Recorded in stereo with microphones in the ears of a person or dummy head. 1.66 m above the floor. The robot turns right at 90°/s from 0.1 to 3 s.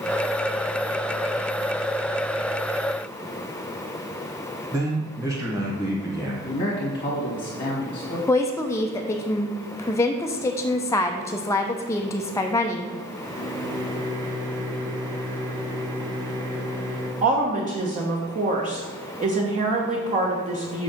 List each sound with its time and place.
4.7 s a man speaking: 20° right (ahead or behind), 1.7 m
6.4 s a man speaking: 20° left (ahead or behind), 2 m
8.3 s a woman speaking: 15° left (ahead or behind), 0.6 m
13.2 s a microwave: 20° right (ahead or behind), 1.3 m
17.2 s a woman speaking: 40° right (ahead or behind), 1.1 m